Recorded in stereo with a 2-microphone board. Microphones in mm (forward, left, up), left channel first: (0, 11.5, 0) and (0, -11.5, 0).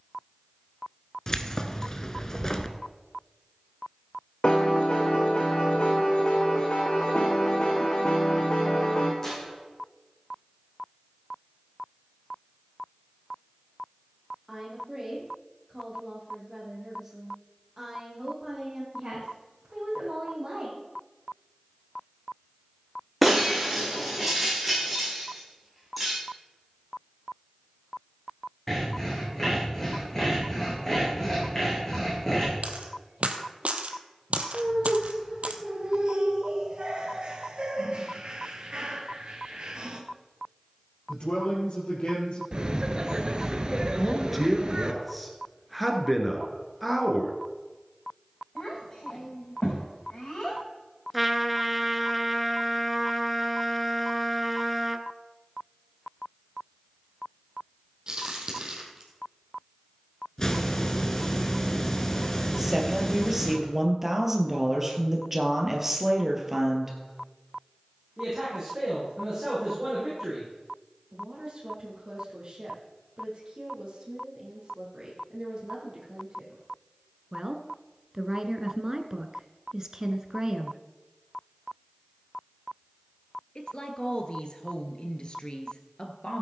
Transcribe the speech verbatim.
I'm afraid, called Lawford rather nervously. I hope I am. Yes, play with them all you like. The dwellings of the Gens oh dear, yes, had been a hour. Second, we received one thousand dollars from the John F. Slater Fund. The attack has failed, and the South has won a victory. The water swept him close to a ship, but its keel was smooth and slippery, and there was nothing to cling to. Well, the writer of my book is Kenneth Grahame. It's like all these home industries, abominable.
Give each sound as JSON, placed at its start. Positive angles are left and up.
{"t": 1.3, "sound": "keys jangling", "side_deg": 30, "distance_m": 0.9}
{"t": 4.4, "sound": "a piano", "side_deg": 50, "distance_m": 2.0}
{"t": 9.2, "sound": "tearing paper", "side_deg": 20, "distance_m": 5.5}
{"t": 14.5, "sound": "a woman speaking", "side_deg": -15, "distance_m": 5.0}
{"t": 18.9, "sound": "a woman speaking", "side_deg": -30, "distance_m": 5.0}
{"t": 23.2, "sound": "breaking glass", "side_deg": 0, "distance_m": 4.5}
{"t": 28.7, "sound": "sawing", "side_deg": 20, "distance_m": 7.0}
{"t": 32.6, "sound": "a dropped coin", "side_deg": -70, "distance_m": 1.2}
{"t": 34.5, "sound": "laughter", "side_deg": -45, "distance_m": 2.5}
{"t": 41.1, "sound": "a man speaking", "side_deg": 55, "distance_m": 3.5}
{"t": 42.5, "sound": "laughter", "side_deg": -40, "distance_m": 1.4}
{"t": 43.9, "sound": "a man speaking", "side_deg": 0, "distance_m": 2.0}
{"t": 48.5, "sound": "a child speaking", "side_deg": 40, "distance_m": 5.5}
{"t": 51.1, "sound": "a trumpet", "side_deg": 0, "distance_m": 0.8}
{"t": 58.1, "sound": "a crack", "side_deg": -40, "distance_m": 3.0}
{"t": 60.4, "sound": "a hiss", "side_deg": 30, "distance_m": 1.7}
{"t": 62.6, "sound": "a woman speaking", "side_deg": -10, "distance_m": 2.5}
{"t": 68.2, "sound": "a man speaking", "side_deg": -15, "distance_m": 7.0}
{"t": 71.1, "sound": "a woman speaking", "side_deg": -30, "distance_m": 4.0}
{"t": 77.3, "sound": "a woman speaking", "side_deg": -25, "distance_m": 1.1}
{"t": 83.5, "sound": "a woman speaking", "side_deg": 45, "distance_m": 1.7}